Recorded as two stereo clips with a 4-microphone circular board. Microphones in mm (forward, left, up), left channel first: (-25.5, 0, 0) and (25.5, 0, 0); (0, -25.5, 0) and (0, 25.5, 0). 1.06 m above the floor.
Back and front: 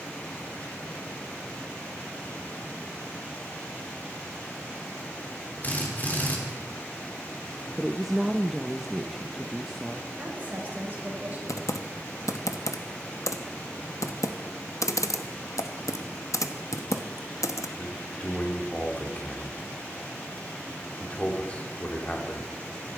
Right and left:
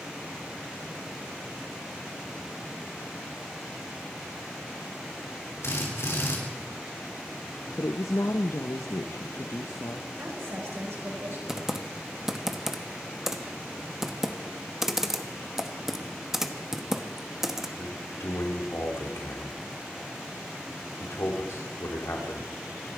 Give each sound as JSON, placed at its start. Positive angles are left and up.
{"t": 5.6, "sound": "a drill", "azimuth_deg": -120, "distance_m": 3.0}
{"t": 7.8, "sound": "a woman speaking", "azimuth_deg": -85, "distance_m": 0.7}
{"t": 10.2, "sound": "a woman speaking", "azimuth_deg": 55, "distance_m": 5.0}
{"t": 11.5, "sound": "typing on a keyboard", "azimuth_deg": 170, "distance_m": 0.9}
{"t": 17.8, "sound": "a man speaking", "azimuth_deg": -115, "distance_m": 2.5}